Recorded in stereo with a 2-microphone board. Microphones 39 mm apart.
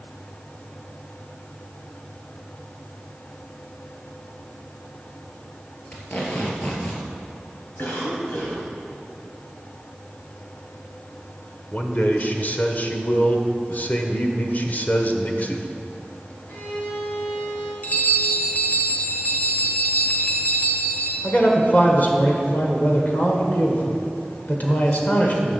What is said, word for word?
One day she says she will, the same evening she says Nixie. I got up at five this morning to find the weather calm and beautiful, but to my astonishment,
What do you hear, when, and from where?
5.9 s tape being pulled: 50° left (ahead or behind), 2 m
7.8 s a cough: 55° left (ahead or behind), 3 m
11.7 s a man speaking: 45° left (ahead or behind), 1.1 m
16.5 s a violin: 60° left (ahead or behind), 3.5 m
17.8 s a bell: 50° left (ahead or behind), 1.4 m
21.2 s a man speaking: 45° left (ahead or behind), 1.7 m